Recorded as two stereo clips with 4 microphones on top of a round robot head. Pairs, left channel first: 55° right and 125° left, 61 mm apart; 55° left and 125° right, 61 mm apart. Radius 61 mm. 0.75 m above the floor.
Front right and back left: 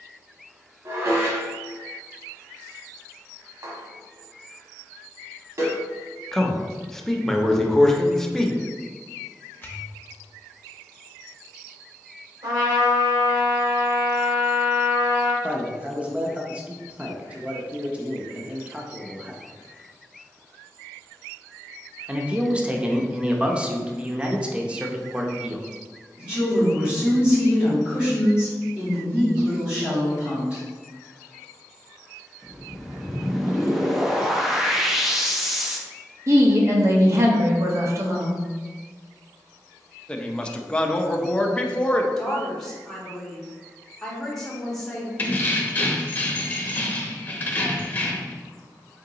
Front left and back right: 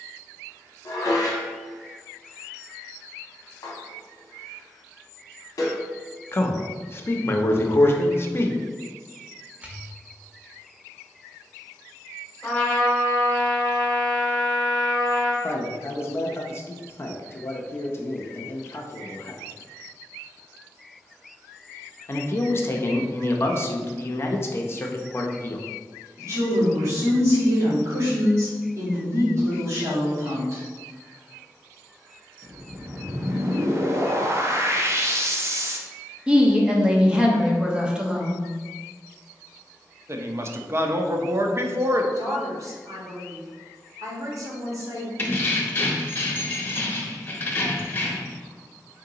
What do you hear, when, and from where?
0.8 s dishes clattering: 85° left, 1.0 m
6.3 s a man speaking: 25° left, 0.6 m
9.6 s a pop: 80° right, 0.8 m
12.4 s a trumpet: 125° left, 1.6 m
15.4 s a man speaking: 65° left, 0.5 m
22.1 s a man speaking: 65° left, 0.6 m
26.2 s a woman speaking: 170° right, 2.0 m
32.4 s a whoosh: 150° right, 0.7 m
36.3 s a woman speaking: 160° left, 0.9 m
40.1 s a woman speaking: 120° right, 0.5 m
42.2 s a woman speaking: 140° right, 1.3 m
45.2 s keys jangling: straight ahead, 0.7 m